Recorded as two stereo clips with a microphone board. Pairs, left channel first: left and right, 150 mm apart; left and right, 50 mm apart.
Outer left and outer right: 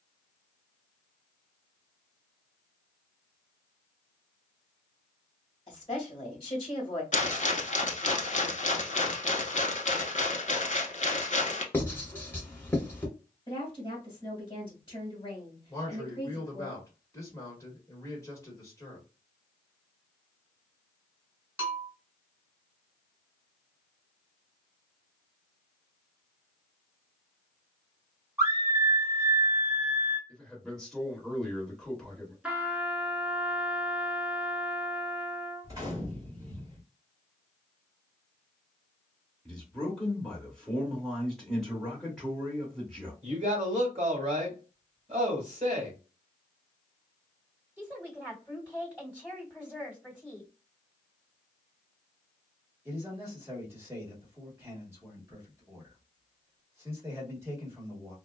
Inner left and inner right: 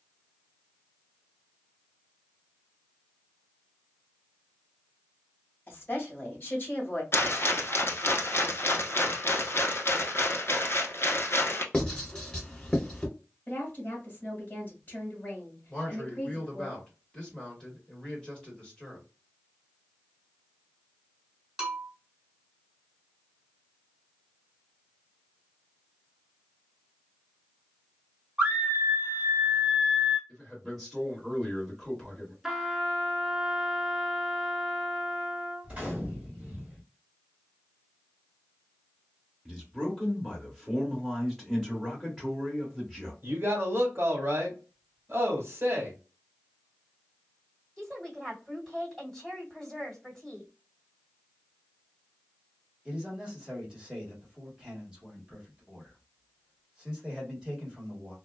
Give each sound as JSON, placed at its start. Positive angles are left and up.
{"t": 5.7, "sound": "a woman speaking", "side_deg": 30, "distance_m": 1.3}
{"t": 7.1, "sound": "a rattle", "side_deg": 55, "distance_m": 0.7}
{"t": 11.7, "sound": "writing", "side_deg": 15, "distance_m": 1.2}
{"t": 13.5, "sound": "a woman speaking", "side_deg": 30, "distance_m": 1.3}
{"t": 15.7, "sound": "a man speaking", "side_deg": 20, "distance_m": 1.4}
{"t": 21.6, "sound": "a bell", "side_deg": -10, "distance_m": 1.5}
{"t": 28.4, "sound": "a scream", "side_deg": -20, "distance_m": 1.0}
{"t": 30.3, "sound": "a man speaking", "side_deg": 5, "distance_m": 1.5}
{"t": 32.4, "sound": "a trumpet", "side_deg": -10, "distance_m": 0.8}
{"t": 35.6, "sound": "a gunshot", "side_deg": -25, "distance_m": 1.5}
{"t": 39.5, "sound": "a man speaking", "side_deg": 5, "distance_m": 1.0}
{"t": 43.2, "sound": "a man speaking", "side_deg": -45, "distance_m": 1.1}
{"t": 47.8, "sound": "a woman speaking", "side_deg": 5, "distance_m": 1.8}
{"t": 52.9, "sound": "a man speaking", "side_deg": -15, "distance_m": 1.4}